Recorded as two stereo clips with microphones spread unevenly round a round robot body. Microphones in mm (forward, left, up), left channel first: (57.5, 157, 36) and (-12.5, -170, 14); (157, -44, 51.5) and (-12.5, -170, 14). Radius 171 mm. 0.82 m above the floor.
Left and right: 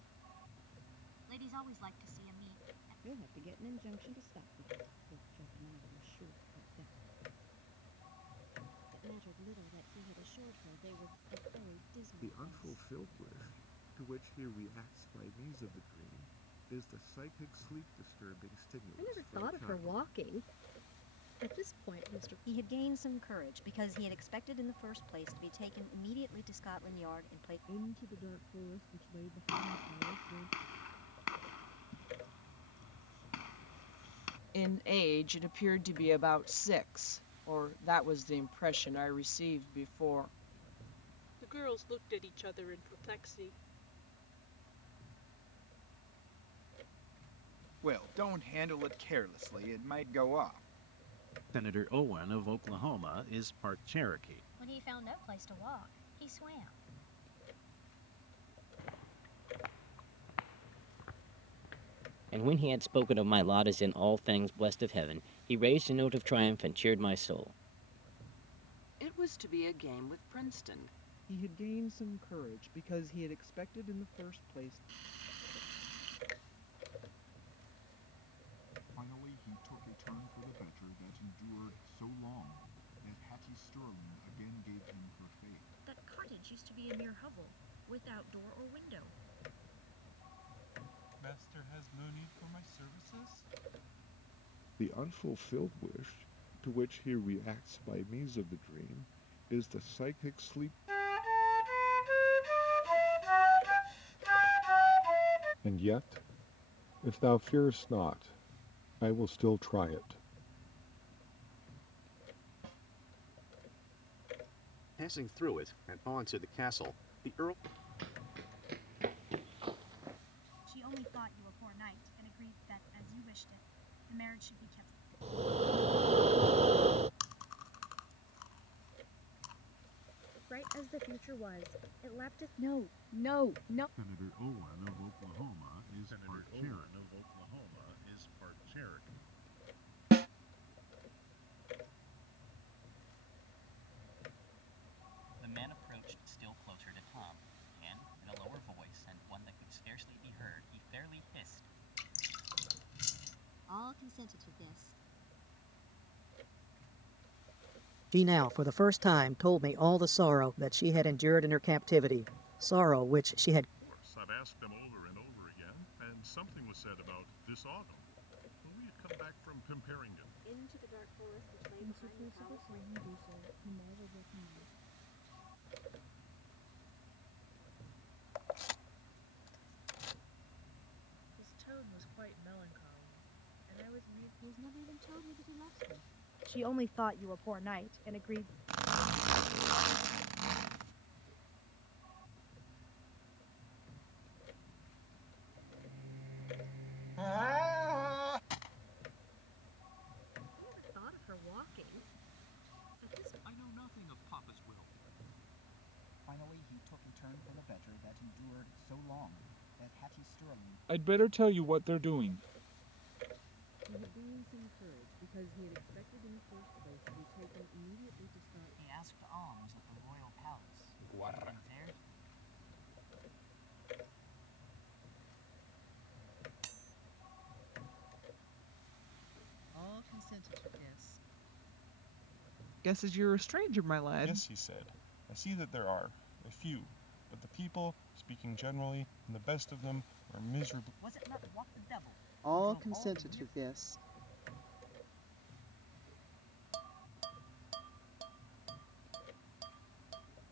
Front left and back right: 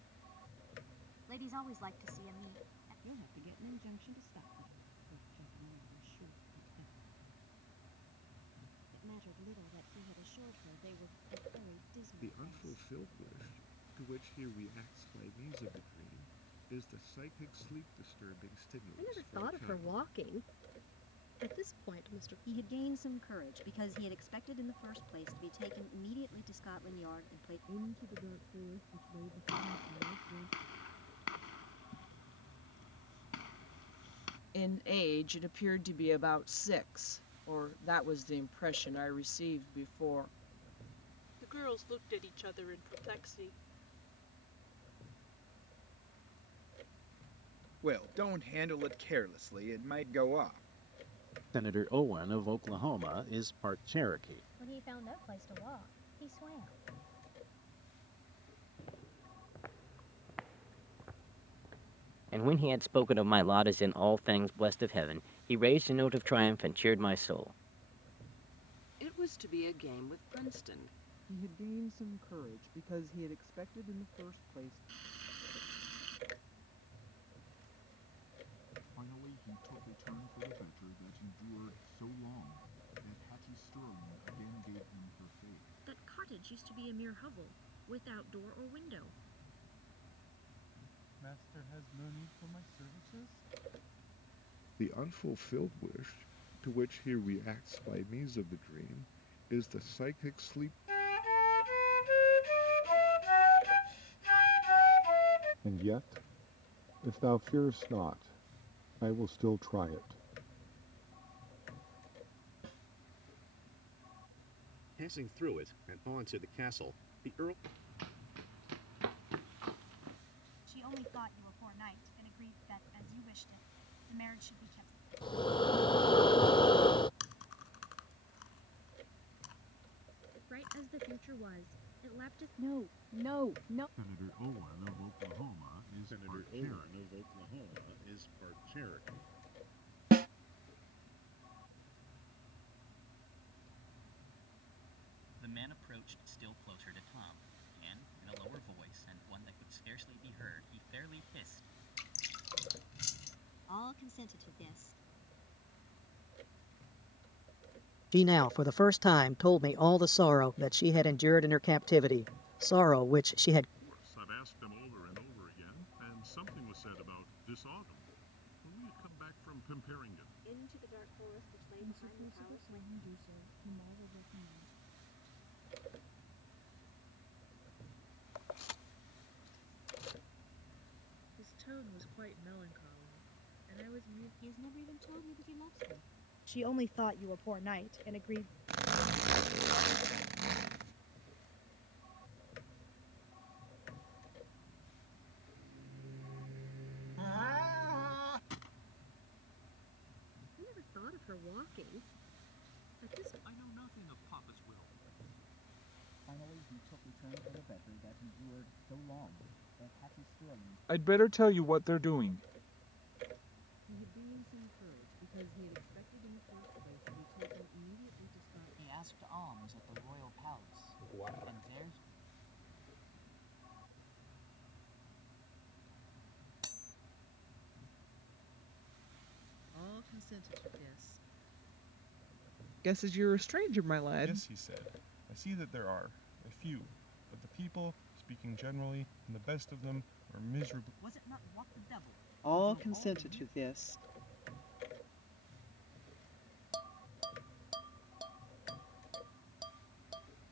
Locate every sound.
1.3 s a woman speaking: 65° right
3.0 s a woman speaking: 170° right
8.9 s a woman speaking: 155° right
12.2 s a man speaking: 5° right
19.0 s a woman speaking: 25° left
22.5 s a woman speaking: 70° left
27.7 s a woman speaking: 145° left
29.5 s a gunshot: 35° left
34.5 s a woman speaking: 50° left
41.4 s a woman speaking: 15° left
47.8 s a man speaking: 125° right
51.5 s a man speaking: 80° right
54.6 s a woman speaking: 120° left
58.8 s footsteps: 110° left; by 63.1 s 145° left
62.3 s a man speaking: 110° right
69.0 s a woman speaking: 45° left
71.3 s a woman speaking: 145° left
74.9 s frying: 135° right
76.3 s a finger snap: 60° left
79.0 s a man speaking: 50° left
85.9 s a woman speaking: 125° right
91.2 s a man speaking: 115° left
94.8 s a man speaking: 15° left
100.9 s a flute: 10° right
105.6 s a man speaking: 155° left
112.6 s a snare drum: 130° right
115.0 s a man speaking: 155° left
117.6 s running footsteps: 155° right; by 120.2 s 175° left
120.7 s a woman speaking: 160° right
125.2 s breathing: 30° right
127.2 s chewing: 50° left
130.5 s a woman speaking: 160° left
132.6 s a woman speaking: 145° left
134.0 s a man speaking: 155° right
136.1 s a man speaking: 95° right
140.1 s a snare drum: 155° right
145.4 s a man speaking: 125° right
152.0 s dripping: 30° left
153.7 s a woman speaking: 25° right
158.1 s a man speaking: 40° right
163.8 s a man speaking: 65° left
170.4 s a woman speaking: 30° left
171.8 s a woman speaking: 165° right
178.3 s keys jangling: 65° left
181.4 s a woman speaking: 110° right
184.4 s a woman speaking: 25° right
186.5 s a woman speaking: 10° right
188.7 s a zipper: 135° right
195.6 s a microwave: 135° right
197.2 s crying: 170° left
198.5 s a gunshot: 90° left
200.6 s a woman speaking: 105° right
203.4 s a man speaking: 40° left
206.3 s a man speaking: 115° left
210.9 s a man speaking: 40° right
213.9 s a woman speaking: 165° right
218.8 s a man speaking: 75° right
221.0 s a man speaking: 115° left
226.6 s cutlery clinking: 70° right
229.7 s a woman speaking: 140° right
232.8 s a woman speaking: 130° right
234.2 s a man speaking: 150° left
241.0 s a man speaking: 60° left
242.4 s a woman speaking: 25° right
246.7 s dishes clattering: 75° right